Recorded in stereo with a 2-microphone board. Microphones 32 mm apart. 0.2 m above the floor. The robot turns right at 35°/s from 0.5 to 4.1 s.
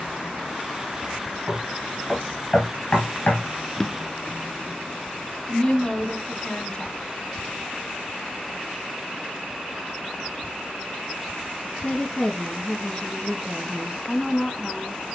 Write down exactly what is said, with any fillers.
Nie ma rozpoczęcia. Very pleasant, having to be with you.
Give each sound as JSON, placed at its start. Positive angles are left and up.
{"t": 1.5, "sound": "knocking", "side_deg": -10, "distance_m": 3.0}
{"t": 3.8, "sound": "a drawer", "side_deg": 10, "distance_m": 0.6}
{"t": 5.5, "sound": "a woman speaking", "side_deg": 30, "distance_m": 1.7}
{"t": 11.8, "sound": "a woman speaking", "side_deg": 20, "distance_m": 1.4}
{"t": 14.1, "sound": "a woman speaking", "side_deg": 20, "distance_m": 1.6}